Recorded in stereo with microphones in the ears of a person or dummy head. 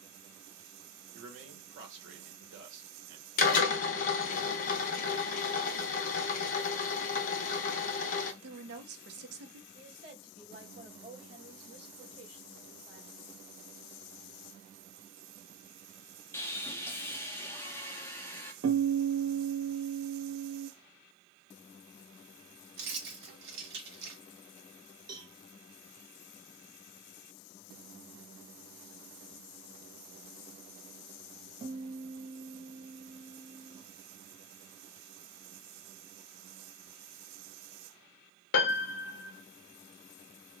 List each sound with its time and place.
1.1 s a man speaking: 75° right (ahead or behind), 1.0 m
3.4 s a drill: 45° left (ahead or behind), 0.7 m
8.4 s a woman speaking: 60° right (ahead or behind), 0.8 m
9.7 s a woman speaking: 45° right (ahead or behind), 1.2 m
16.3 s sawing: 15° left (ahead or behind), 0.5 m
18.6 s a guitar: 65° right (ahead or behind), 1.2 m
22.8 s keys jangling: 65° right (ahead or behind), 0.9 m
25.1 s a cowbell: 25° right (ahead or behind), 0.7 m
31.6 s a guitar: 40° right (ahead or behind), 1.6 m
38.5 s a piano: 65° left (ahead or behind), 0.6 m